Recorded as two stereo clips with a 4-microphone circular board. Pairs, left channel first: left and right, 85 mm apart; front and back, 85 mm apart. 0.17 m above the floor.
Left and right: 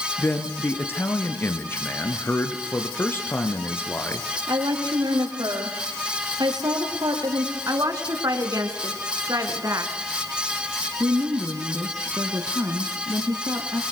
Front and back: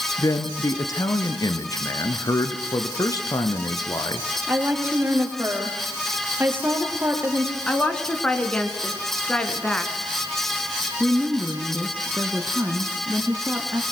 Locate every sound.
0.2 s a man speaking: 30° left, 2 m
4.5 s a woman speaking: 115° right, 4.5 m
7.7 s a woman speaking: 75° right, 2.5 m
11.0 s a woman speaking: 120° right, 1.8 m